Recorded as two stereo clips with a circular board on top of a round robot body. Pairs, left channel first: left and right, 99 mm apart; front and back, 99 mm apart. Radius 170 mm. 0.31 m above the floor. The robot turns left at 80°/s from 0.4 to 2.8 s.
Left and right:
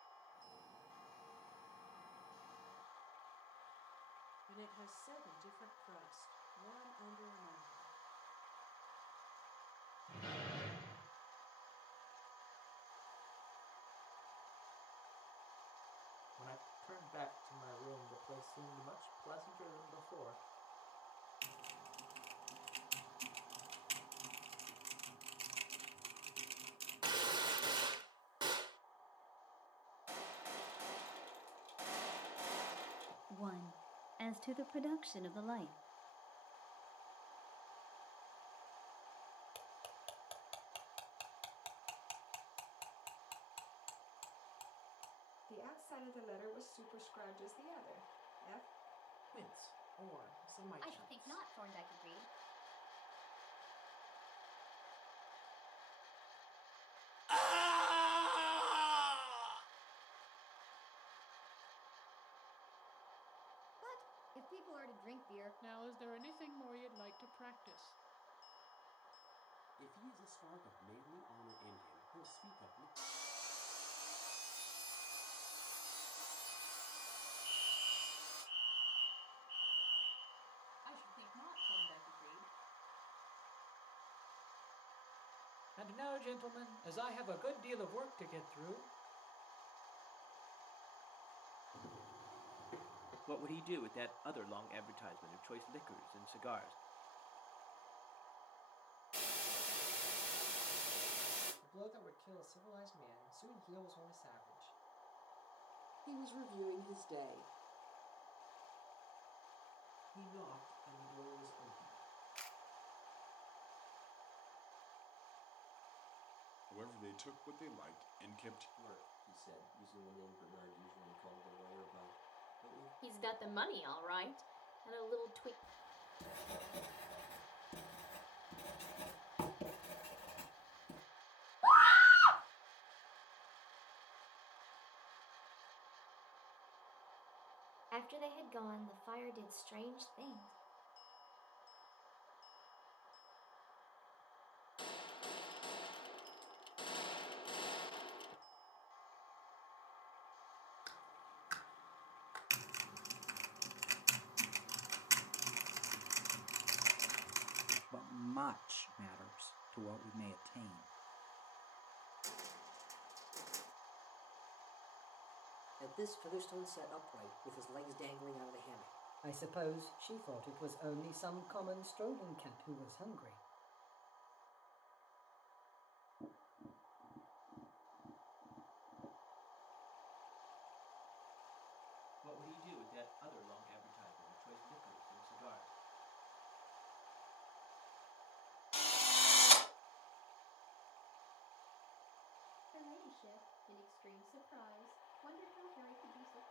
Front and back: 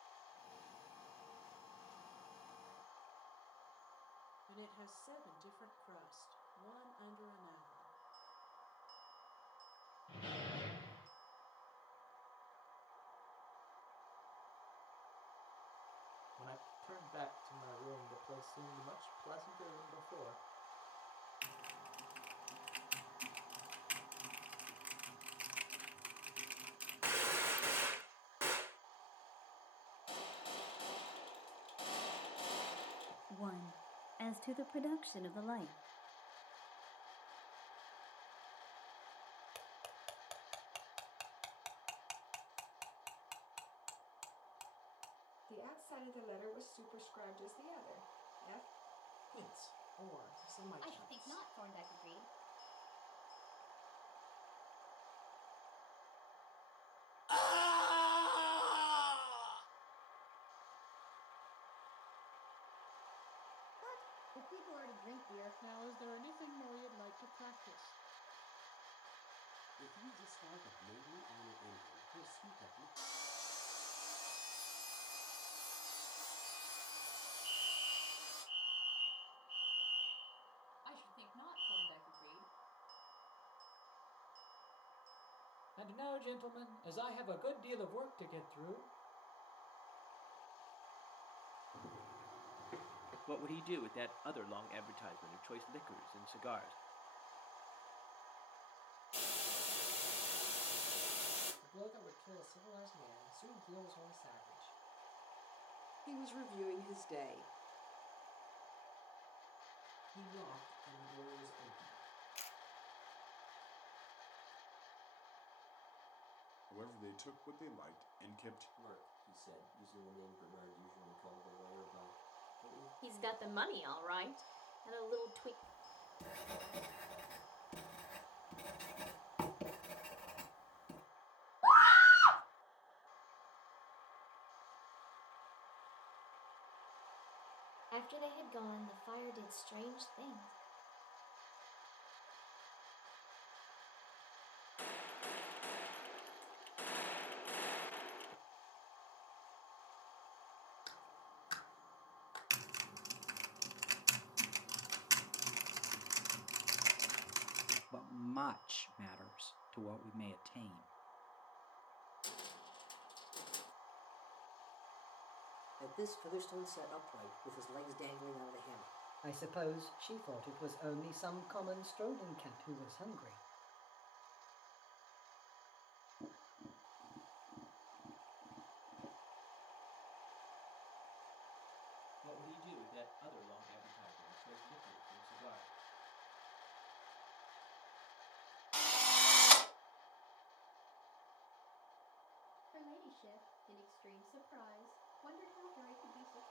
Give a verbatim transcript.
And it has seven different crusts, one under another. When I turned back to my room, the place seemed much pleasanter than before. one. As to the production of the light. The outside of the letter was superscribed as the other. F. Quince. Or, some might I think not, Thorndyke agreed. If people are to drink beer, now is there anything more you'd like to practice? If you describe a lady on an engine, he'll speak of you. I should think not, Thorndyke agreed. And now, gentlemen, as I have a good deal of work to get through... What would he do with that other long advertisement of choice liquors and cigars? The blow that would kill a civilized man soon heals one savage. He was reviewing his day. He knocked and the door was open. However, they took what they liked and kept... Mark, he said, using the name Bernard usually called the lawyer about... He's got the money, all right, and a little tweak. After they had gone, the fire did strange things. But much matters to what we may attain. At this, Featherstone sat upright, with his legs dangling out of the hammock. I suppose she thought it was only some common strolling cat who was hungry. What would he do with that other long advertisement of choice liquors and cigars? Her ladyship, in extreme surprise, wondered how Harry could be so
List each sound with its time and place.
4.5 s a woman speaking: 40° left, 1.8 m
10.1 s a door slam: 40° left, 4 m
16.4 s a man speaking: 140° left, 1.4 m
21.4 s typing on a keyboard: 105° right, 0.7 m
27.0 s a gunshot: 120° right, 0.9 m
30.1 s a gunshot: 20° right, 2.5 m
33.3 s a woman speaking: 30° right, 0.9 m
39.5 s cutlery clinking: 95° left, 1.4 m
45.5 s a woman speaking: 35° left, 5.5 m
49.3 s a woman speaking: 15° left, 1.9 m
50.8 s a woman speaking: straight ahead, 2 m
57.3 s a scream: 10° right, 1.6 m
63.8 s a woman speaking: 5° left, 1.1 m
65.6 s a woman speaking: straight ahead, 1.0 m
69.8 s a woman speaking: 50° left, 3 m
73.0 s sawing: 45° left, 5 m
77.4 s a fire alarm: 25° left, 4.5 m
80.8 s a woman speaking: 25° right, 3 m
85.8 s a man speaking: 5° left, 1.7 m
91.7 s running footsteps: 65° left, 2.5 m; by 93.2 s 90° left, 2.5 m
93.3 s a man speaking: 55° left, 0.9 m
99.1 s a hiss: 10° left, 5.5 m
101.6 s a man speaking: 40° left, 2.5 m
106.1 s a woman speaking: 85° right, 1.1 m
110.1 s a woman speaking: 45° left, 4 m
112.3 s a camera shutter: 5° left, 0.8 m
116.7 s a man speaking: 5° right, 1.3 m
118.8 s a man speaking: 45° left, 4 m
123.0 s a woman speaking: 125° left, 1.2 m
125.6 s writing: 80° left, 3 m
131.6 s a scream: 40° left, 1.6 m
137.9 s a woman speaking: 15° right, 2 m
144.8 s a gunshot: 70° left, 0.8 m
150.9 s a clap: 20° right, 2.5 m
152.5 s typing on a keyboard: 135° right, 0.8 m
157.9 s a man speaking: 60° right, 0.9 m
162.2 s a cupboard door: 35° right, 0.7 m
165.8 s a man speaking: 40° left, 1.9 m
169.2 s a man speaking: 120° right, 1.3 m
176.2 s tapping: 165° left, 1.1 m
182.2 s a man speaking: 10° right, 4 m
188.7 s a drill: 75° left, 1.9 m
192.7 s a woman speaking: 45° left, 3 m